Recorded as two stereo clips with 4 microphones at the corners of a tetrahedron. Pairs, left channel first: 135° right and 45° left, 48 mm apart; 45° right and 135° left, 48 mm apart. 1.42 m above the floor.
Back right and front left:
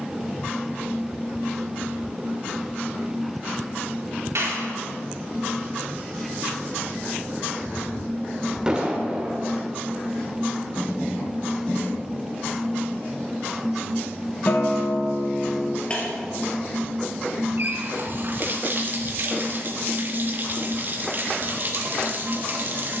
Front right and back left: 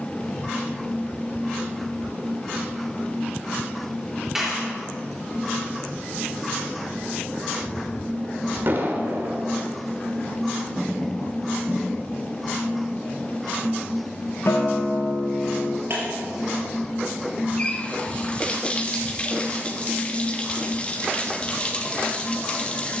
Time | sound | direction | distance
4.3 | a clap | 55° left | 3.5 m
8.7 | an explosion | 115° left | 1.5 m
14.5 | a guitar | 80° right | 1.0 m
15.9 | breaking glass | 160° left | 3.5 m
17.6 | a running tap | 15° left | 1.2 m